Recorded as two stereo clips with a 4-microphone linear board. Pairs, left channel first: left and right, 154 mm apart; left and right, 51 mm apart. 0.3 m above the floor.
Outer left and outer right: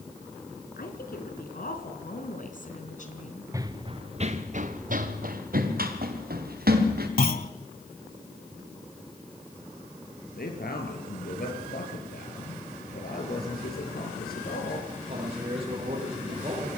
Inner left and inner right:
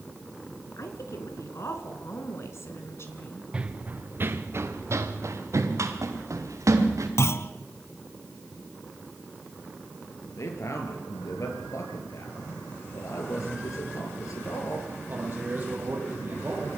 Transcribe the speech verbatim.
I think it would be awful lonely, said Jim. They found it and they let the bucket down. But I wasn't disappointed at all. Volunteers were ordered to be home.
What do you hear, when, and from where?
0.8 s a woman speaking: 75° left (ahead or behind), 4 m; by 3.4 s 50° left (ahead or behind), 3 m
3.5 s running footsteps: 20° right (ahead or behind), 1.6 m; by 7.1 s 80° right, 5 m
7.2 s a clunk: 65° left (ahead or behind), 1.0 m
10.4 s a man speaking: 75° left (ahead or behind), 5.5 m
15.1 s a man speaking: 40° right (ahead or behind), 10 m